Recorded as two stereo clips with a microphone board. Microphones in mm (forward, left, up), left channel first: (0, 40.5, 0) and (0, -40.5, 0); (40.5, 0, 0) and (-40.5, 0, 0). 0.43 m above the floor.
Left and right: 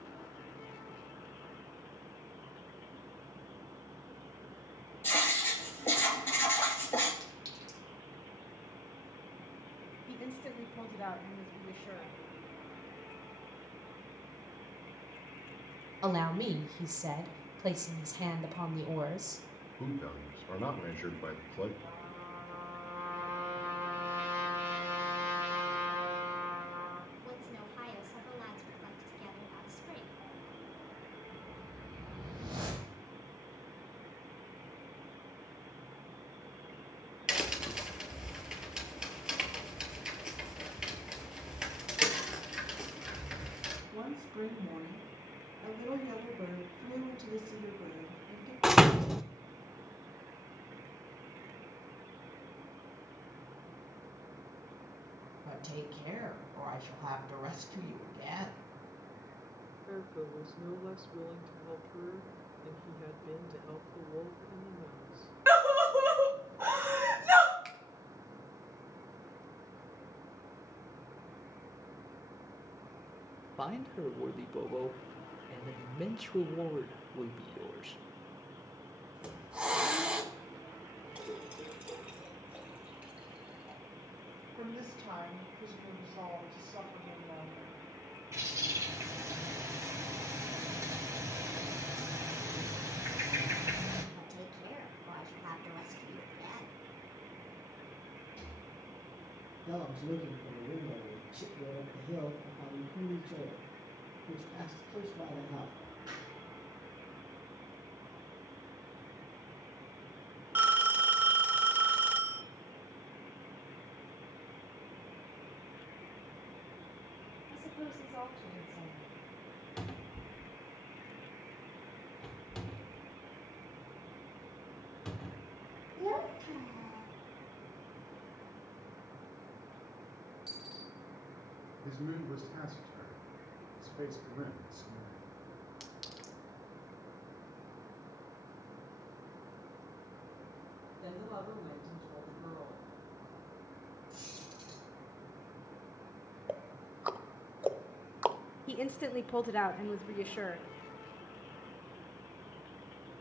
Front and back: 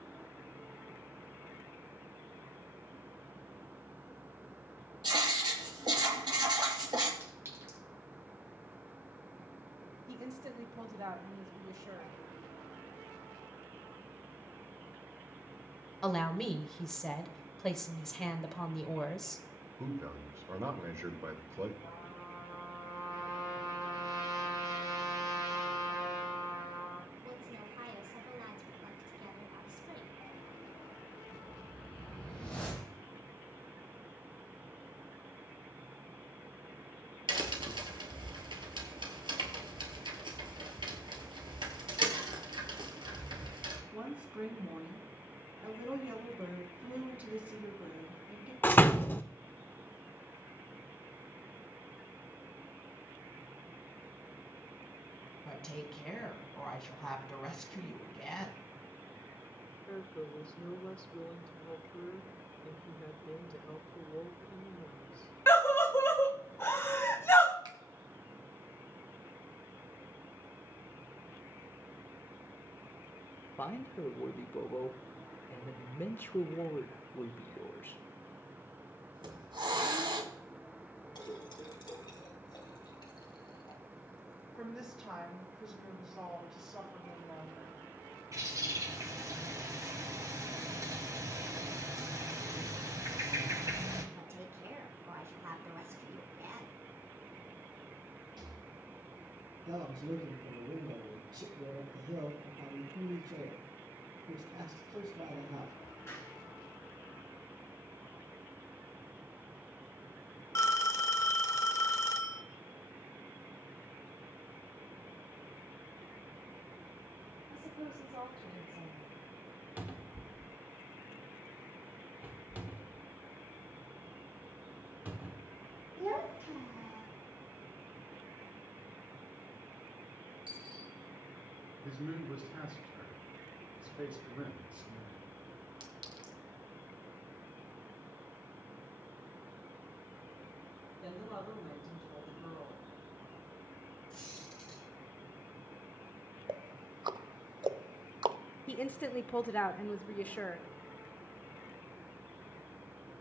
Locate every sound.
5.0 s writing: 150° left, 3 m
7.2 s a clink: 125° right, 5 m
10.1 s a woman speaking: 155° left, 2.5 m
16.0 s a woman speaking: 85° right, 1.8 m
19.8 s a man speaking: 145° left, 1.8 m
21.8 s a trumpet: 35° right, 7 m
27.2 s a woman speaking: 175° right, 4.5 m
31.3 s a whoosh: 75° right, 7 m
37.3 s a crack: 170° right, 2 m
43.9 s a woman speaking: 110° right, 5 m
48.6 s a door slam: 15° right, 0.7 m
55.5 s a woman speaking: 80° right, 3.5 m
59.9 s a woman speaking: 45° right, 1.1 m
65.5 s a scream: 45° right, 1.4 m
67.7 s a finger snap: 175° right, 2 m
73.6 s a man speaking: 5° left, 0.9 m
79.2 s a hiss: 165° right, 1.9 m
81.2 s a splash: 20° right, 2.5 m
84.6 s a woman speaking: 95° right, 7.5 m
88.3 s a bird: 135° right, 2 m
94.1 s a woman speaking: 125° right, 3.5 m
98.4 s a rattle: 150° left, 3 m
99.7 s a man speaking: 165° right, 4 m
105.8 s a crack: 60° right, 3 m
110.5 s a phone ringing: 30° right, 0.9 m
117.5 s a woman speaking: 175° right, 2.5 m
119.8 s a cupboard door: 165° left, 1.1 m
126.0 s a child speaking: 115° right, 4 m
130.5 s a dropped coin: 175° right, 2.5 m
131.8 s a man speaking: 110° right, 5 m
135.8 s a clink: straight behind, 2 m
141.0 s a woman speaking: 90° right, 5 m
144.1 s a squeak: 80° right, 9.5 m
146.5 s ticking: 160° right, 0.5 m
148.7 s a woman speaking: 45° left, 0.8 m